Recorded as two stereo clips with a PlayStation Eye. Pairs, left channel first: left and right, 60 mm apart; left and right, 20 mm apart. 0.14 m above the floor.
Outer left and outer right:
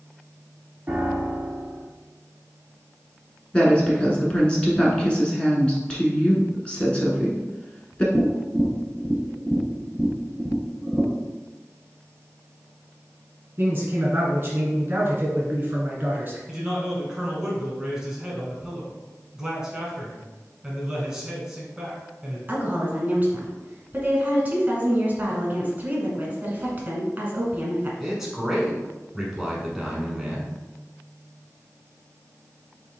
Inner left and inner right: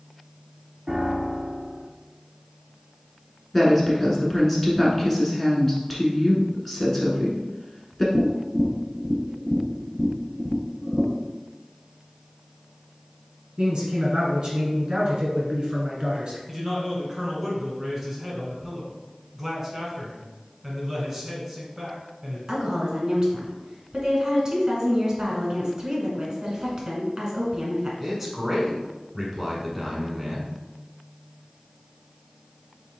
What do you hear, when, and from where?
0.9 s a piano: 25° right (ahead or behind), 1.0 m
3.5 s a woman speaking: 15° left (ahead or behind), 1.3 m
8.1 s tapping: 5° right (ahead or behind), 0.9 m
13.6 s a man speaking: 35° right (ahead or behind), 1.8 m
16.5 s a man speaking: 10° right (ahead or behind), 1.4 m
22.5 s a woman speaking: 30° right (ahead or behind), 1.2 m
28.0 s a man speaking: 5° right (ahead or behind), 1.2 m